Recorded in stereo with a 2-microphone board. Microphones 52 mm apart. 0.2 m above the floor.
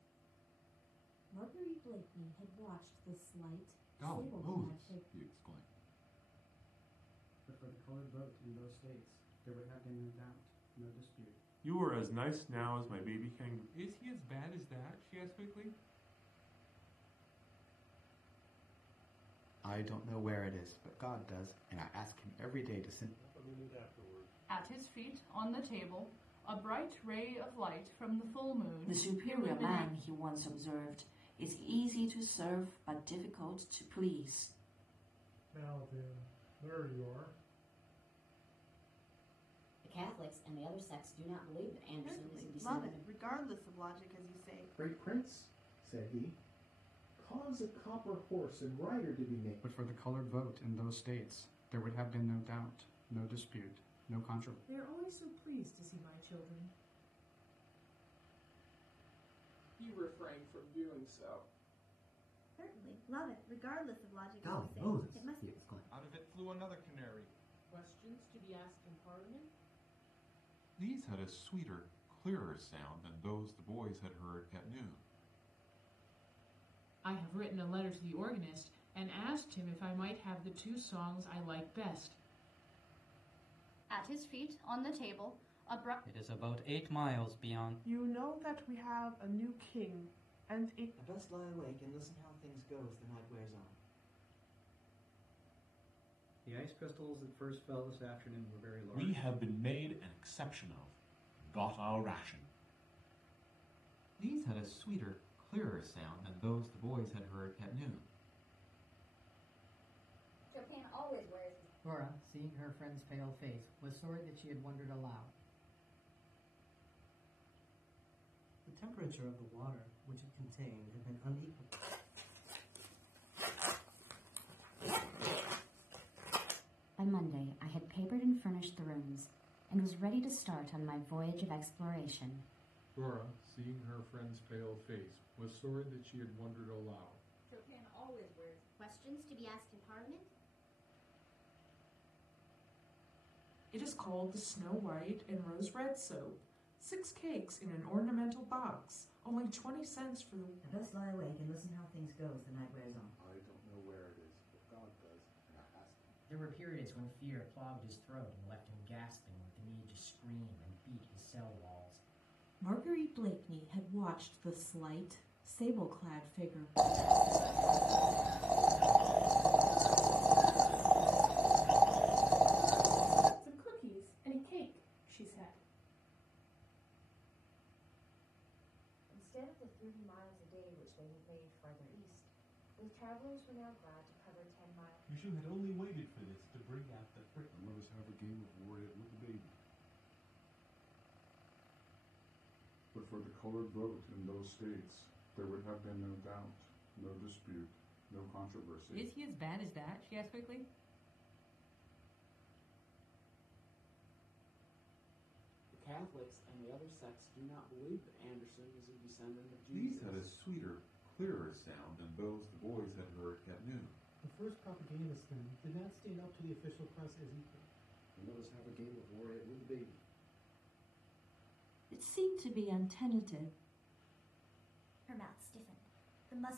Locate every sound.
1.3 s a woman speaking: 50° left (ahead or behind), 5.5 m
4.0 s a man speaking: 20° left (ahead or behind), 1.9 m
7.5 s a man speaking: 25° left (ahead or behind), 1.9 m
11.6 s a man speaking: 30° right (ahead or behind), 1.2 m
13.7 s a man speaking: 5° right (ahead or behind), 1.4 m
19.6 s a man speaking: 25° left (ahead or behind), 1.2 m
23.2 s a man speaking: 50° left (ahead or behind), 4.5 m
24.5 s a woman speaking: 30° left (ahead or behind), 1.5 m
28.9 s a woman speaking: 30° right (ahead or behind), 1.5 m
35.5 s a man speaking: 50° right (ahead or behind), 2 m
39.8 s a woman speaking: 15° left (ahead or behind), 5 m
42.0 s a woman speaking: 10° left (ahead or behind), 1.4 m
44.8 s a man speaking: 40° left (ahead or behind), 3 m
49.6 s a man speaking: 20° left (ahead or behind), 1.4 m
54.7 s a woman speaking: 55° right (ahead or behind), 2.5 m
59.8 s a woman speaking: 40° left (ahead or behind), 7 m
62.6 s a woman speaking: 30° left (ahead or behind), 2.5 m
64.4 s a man speaking: 50° left (ahead or behind), 2.5 m
65.9 s a man speaking: 20° right (ahead or behind), 1.3 m
67.7 s a woman speaking: 30° left (ahead or behind), 6 m
70.8 s a man speaking: 10° left (ahead or behind), 1.4 m
77.0 s a woman speaking: 25° right (ahead or behind), 1.7 m
83.9 s a woman speaking: 20° left (ahead or behind), 1.1 m
86.0 s a man speaking: 10° left (ahead or behind), 1.0 m
87.8 s a woman speaking: 35° right (ahead or behind), 1.1 m
91.0 s a man speaking: 15° left (ahead or behind), 4.5 m
96.5 s a man speaking: 25° right (ahead or behind), 2.5 m
98.9 s a man speaking: 15° right (ahead or behind), 1.5 m
104.2 s a man speaking: 10° right (ahead or behind), 2 m
110.5 s a woman speaking: 70° left (ahead or behind), 6.5 m
111.8 s a man speaking: 30° right (ahead or behind), 1.3 m
118.7 s a man speaking: 45° right (ahead or behind), 1.8 m
121.7 s a zipper: 50° right (ahead or behind), 1.2 m
127.0 s a woman speaking: 35° right (ahead or behind), 1.2 m
133.0 s a man speaking: 25° right (ahead or behind), 2.5 m
137.5 s a woman speaking: 70° left (ahead or behind), 4 m
138.8 s a woman speaking: 10° left (ahead or behind), 2.5 m
143.7 s a woman speaking: 5° right (ahead or behind), 1.9 m
150.6 s a man speaking: 45° left (ahead or behind), 3 m
153.2 s a man speaking: 70° left (ahead or behind), 7 m
156.3 s a man speaking: 25° left (ahead or behind), 3 m
162.6 s a woman speaking: 5° left (ahead or behind), 1.6 m
166.8 s boiling: 25° right (ahead or behind), 0.8 m
173.4 s a woman speaking: 45° left (ahead or behind), 3.5 m
179.1 s a woman speaking: 70° left (ahead or behind), 7 m
185.1 s a man speaking: 35° left (ahead or behind), 7.5 m
187.5 s a man speaking: 35° left (ahead or behind), 1.4 m
192.9 s a man speaking: 40° left (ahead or behind), 6 m
198.9 s a man speaking: 25° right (ahead or behind), 1.2 m
205.7 s a woman speaking: 35° left (ahead or behind), 6.5 m
209.7 s a man speaking: 70° left (ahead or behind), 3.5 m
214.2 s a man speaking: 50° left (ahead or behind), 7 m
218.2 s a man speaking: 20° left (ahead or behind), 4.5 m
221.9 s a woman speaking: 20° right (ahead or behind), 1.4 m
225.1 s a woman speaking: 5° right (ahead or behind), 1.2 m